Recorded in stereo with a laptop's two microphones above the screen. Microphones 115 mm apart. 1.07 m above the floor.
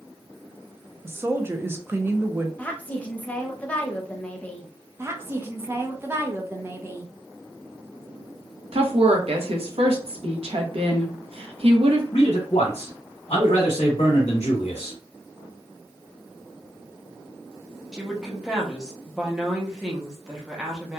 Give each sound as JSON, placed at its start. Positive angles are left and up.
{"t": 1.0, "sound": "a woman speaking", "side_deg": -20, "distance_m": 0.5}
{"t": 2.6, "sound": "a woman speaking", "side_deg": 15, "distance_m": 0.8}
{"t": 5.0, "sound": "a woman speaking", "side_deg": -20, "distance_m": 0.5}
{"t": 8.7, "sound": "a woman speaking", "side_deg": -60, "distance_m": 0.8}
{"t": 12.1, "sound": "a man speaking", "side_deg": 75, "distance_m": 1.0}
{"t": 17.9, "sound": "a woman speaking", "side_deg": -5, "distance_m": 0.7}